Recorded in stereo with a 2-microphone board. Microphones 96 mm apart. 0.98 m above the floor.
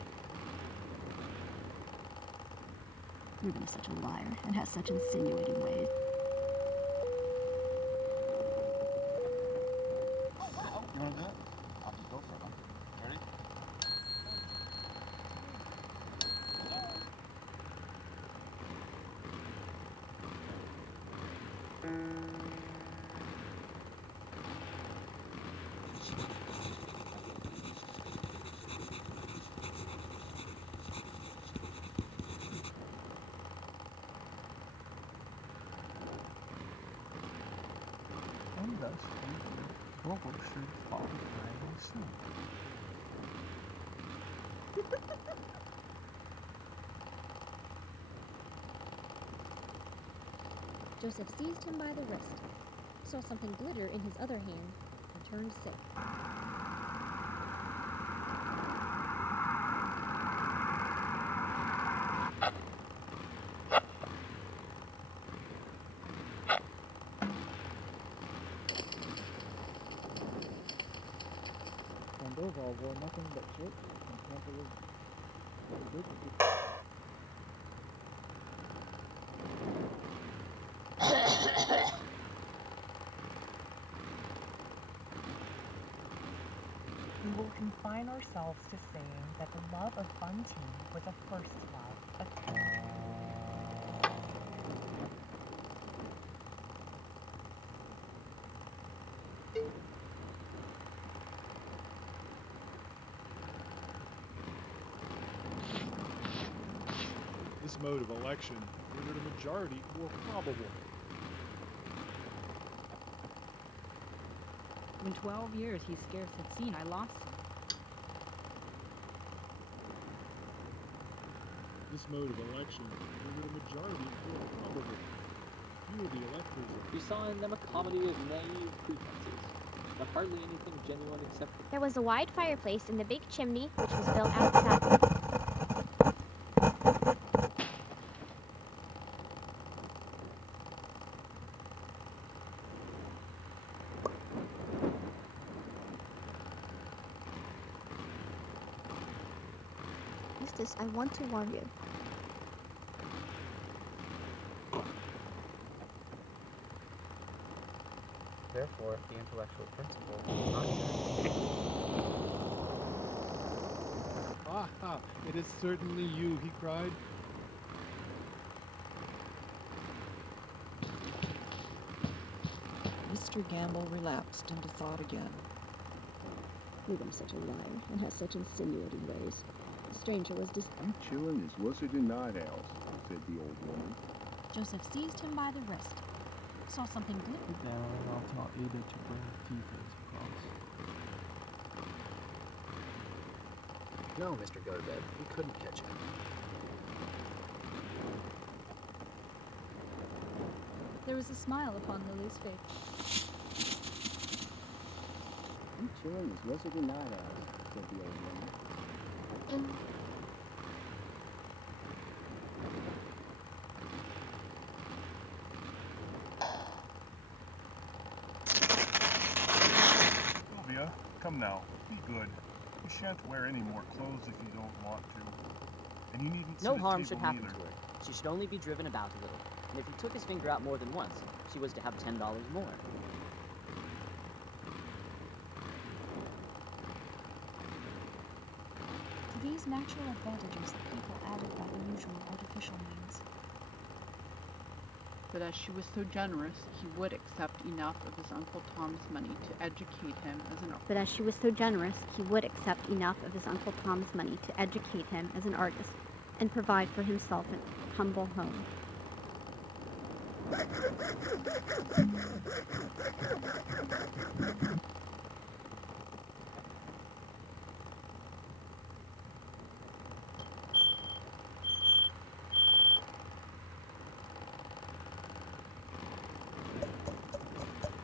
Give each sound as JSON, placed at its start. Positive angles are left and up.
{"t": 3.4, "sound": "a woman speaking", "side_deg": 15}
{"t": 4.9, "sound": "an alarm", "side_deg": 80}
{"t": 10.4, "sound": "a bicycle bell", "side_deg": 55}
{"t": 21.8, "sound": "a piano", "side_deg": -5}
{"t": 25.9, "sound": "writing", "side_deg": 85}
{"t": 38.6, "sound": "a man speaking", "side_deg": 35}
{"t": 44.8, "sound": "a giggle", "side_deg": 30}
{"t": 51.0, "sound": "a woman speaking", "side_deg": 50}
{"t": 56.0, "sound": "a bird", "side_deg": 25}
{"t": 62.4, "sound": "a zipper", "side_deg": 15}
{"t": 67.2, "sound": "a snare drum", "side_deg": 25}
{"t": 68.7, "sound": "a crack", "side_deg": 55}
{"t": 72.2, "sound": "a man speaking", "side_deg": 70}
{"t": 76.4, "sound": "a clap", "side_deg": -25}
{"t": 81.0, "sound": "a cough", "side_deg": -45}
{"t": 87.2, "sound": "a woman speaking", "side_deg": 25}
{"t": 92.4, "sound": "a microwave", "side_deg": -20}
{"t": 94.0, "sound": "a clap", "side_deg": 15}
{"t": 99.5, "sound": "a cowbell", "side_deg": -5}
{"t": 105.4, "sound": "footsteps", "side_deg": 10}
{"t": 107.6, "sound": "a man speaking", "side_deg": 10}
{"t": 115.0, "sound": "a man speaking", "side_deg": 15}
{"t": 117.7, "sound": "a snare drum", "side_deg": 50}
{"t": 121.9, "sound": "a man speaking", "side_deg": 80}
{"t": 126.9, "sound": "a man speaking", "side_deg": -75}
{"t": 131.7, "sound": "a woman speaking", "side_deg": 5}
{"t": 133.8, "sound": "writing", "side_deg": -25}
{"t": 137.6, "sound": "breaking glass", "side_deg": 15}
{"t": 144.1, "sound": "a pop", "side_deg": -30}
{"t": 150.4, "sound": "a woman speaking", "side_deg": 30}
{"t": 154.7, "sound": "dishes clattering", "side_deg": 25}
{"t": 158.5, "sound": "a man speaking", "side_deg": -20}
{"t": 160.3, "sound": "footsteps", "side_deg": 20}
{"t": 164.4, "sound": "a man speaking", "side_deg": 15}
{"t": 170.8, "sound": "running footsteps", "side_deg": 70}
{"t": 173.1, "sound": "a woman speaking", "side_deg": 60}
{"t": 176.9, "sound": "a woman speaking", "side_deg": 60}
{"t": 180.8, "sound": "a man speaking", "side_deg": 25}
{"t": 184.5, "sound": "a woman speaking", "side_deg": 55}
{"t": 187.5, "sound": "a man speaking", "side_deg": 65}
{"t": 194.2, "sound": "a man speaking", "side_deg": -5}
{"t": 201.1, "sound": "a woman speaking", "side_deg": 50}
{"t": 202.7, "sound": "a bird", "side_deg": -90}
{"t": 205.8, "sound": "a man speaking", "side_deg": 65}
{"t": 209.5, "sound": "a violin", "side_deg": 55}
{"t": 216.4, "sound": "a clap", "side_deg": 45}
{"t": 218.5, "sound": "tearing paper", "side_deg": -20}
{"t": 220.5, "sound": "a man speaking", "side_deg": 35}
{"t": 226.6, "sound": "a man speaking", "side_deg": 40}
{"t": 239.3, "sound": "a woman speaking", "side_deg": -5}
{"t": 245.3, "sound": "a woman speaking", "side_deg": -15}
{"t": 250.9, "sound": "a woman speaking", "side_deg": 20}
{"t": 260.5, "sound": "scissors", "side_deg": 30}
{"t": 270.4, "sound": "a fire alarm", "side_deg": 50}
{"t": 276.8, "sound": "tapping", "side_deg": 30}